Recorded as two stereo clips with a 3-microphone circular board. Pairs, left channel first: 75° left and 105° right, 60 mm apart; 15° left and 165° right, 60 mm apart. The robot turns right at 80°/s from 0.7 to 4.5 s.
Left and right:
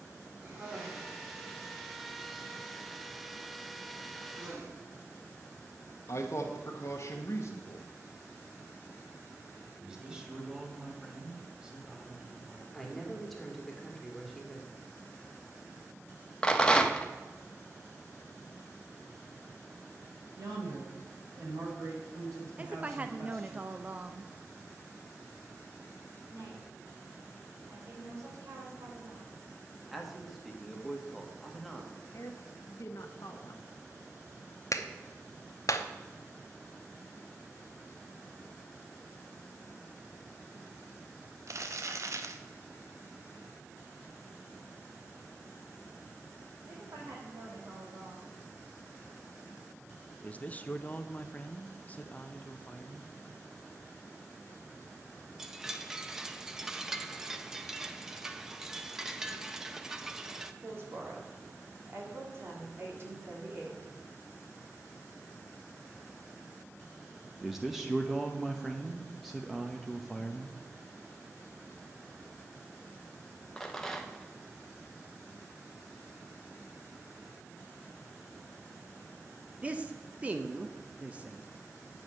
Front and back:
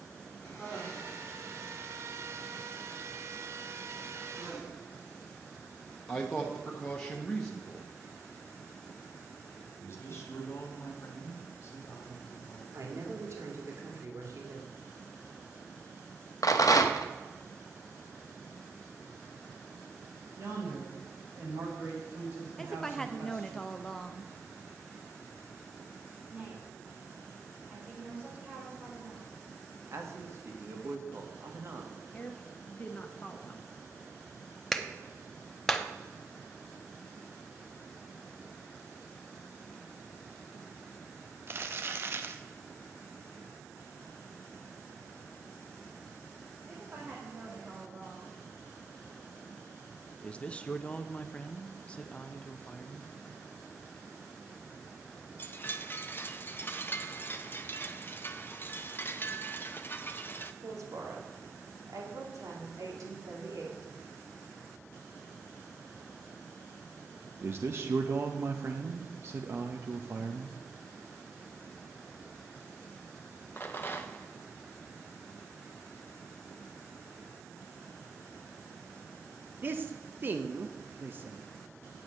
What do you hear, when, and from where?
0.4 s a cough: 40° right, 3.5 m; by 4.7 s 95° right, 3.5 m
6.1 s a man speaking: 90° left, 1.0 m
9.8 s a man speaking: 30° right, 2.5 m
12.7 s a man speaking: 160° left, 2 m
16.4 s a rattle: straight ahead, 0.9 m
20.4 s a man speaking: 125° right, 5 m
22.6 s a woman speaking: 60° right, 0.5 m
26.3 s a woman speaking: 105° right, 4 m
29.9 s a man speaking: 165° left, 1.7 m
32.1 s a woman speaking: 85° left, 0.8 m
34.7 s a clap: 95° left, 0.8 m
41.5 s crumpling: 125° right, 0.8 m
46.7 s a woman speaking: 115° right, 1.8 m
50.2 s a man speaking: 55° left, 0.6 m
55.4 s a chime: 25° right, 0.6 m
60.6 s a woman speaking: 150° right, 2 m
67.4 s a man speaking: 170° left, 0.7 m
73.6 s a rattle: 5° right, 0.9 m
79.6 s a man speaking: 155° right, 0.6 m